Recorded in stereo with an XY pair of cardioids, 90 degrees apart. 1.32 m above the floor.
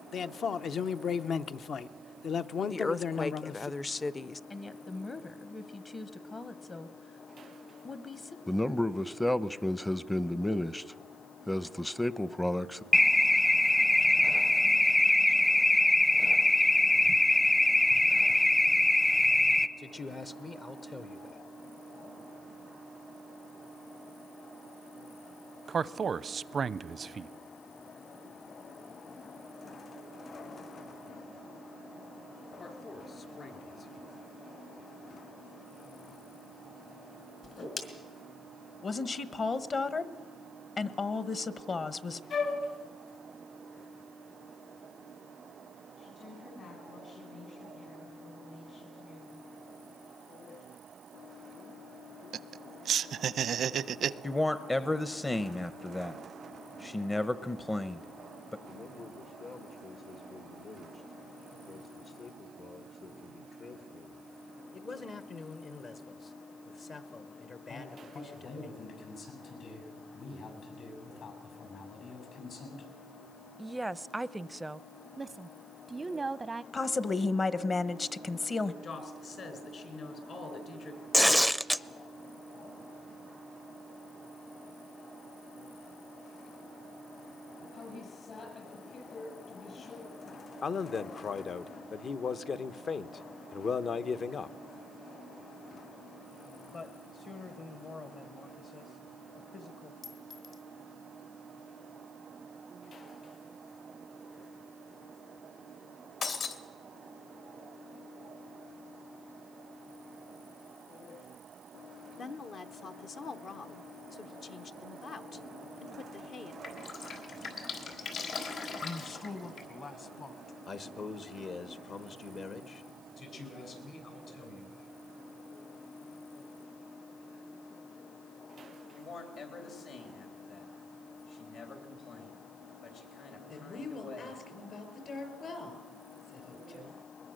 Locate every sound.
0.1 s a man speaking: 60° left, 0.7 m
2.7 s a woman speaking: 35° left, 0.6 m
4.5 s a woman speaking: 40° left, 1.0 m
8.5 s a man speaking: 10° left, 0.7 m
12.9 s an alarm: 20° left, 0.7 m
19.8 s a man speaking: 40° left, 0.7 m
25.7 s a man speaking: 45° right, 0.6 m
32.5 s a man speaking: 50° left, 3 m
37.4 s a whoosh: 60° left, 4 m
38.8 s a woman speaking: 45° left, 1.2 m
42.3 s a flute: 60° left, 5.5 m
46.0 s a woman speaking: 65° left, 6.5 m
52.3 s laughter: 65° right, 0.7 m
54.2 s a man speaking: 20° left, 0.7 m
58.7 s a man speaking: 65° left, 1.6 m
64.7 s a man speaking: 60° left, 1.3 m
67.7 s a man speaking: 70° left, 8 m
73.6 s a woman speaking: 10° right, 0.5 m
75.2 s a woman speaking: 25° right, 0.6 m
76.7 s a woman speaking: 35° left, 0.9 m
78.8 s a woman speaking: 60° left, 4.5 m
81.1 s tearing paper: 5° left, 0.5 m
87.7 s a woman speaking: 55° left, 7 m
90.6 s a man speaking: 55° left, 0.8 m
96.7 s a man speaking: 55° left, 1.6 m
100.0 s a clink: 55° left, 2 m
106.2 s breaking glass: 70° left, 3 m
112.2 s a woman speaking: 65° left, 1.0 m
116.6 s dripping: 70° left, 4.5 m
118.8 s a man speaking: 50° left, 1.6 m
120.7 s a man speaking: 60° left, 1.3 m
123.2 s a man speaking: 65° left, 7.5 m
128.9 s a man speaking: 70° left, 3.5 m
133.5 s a woman speaking: 55° left, 5.5 m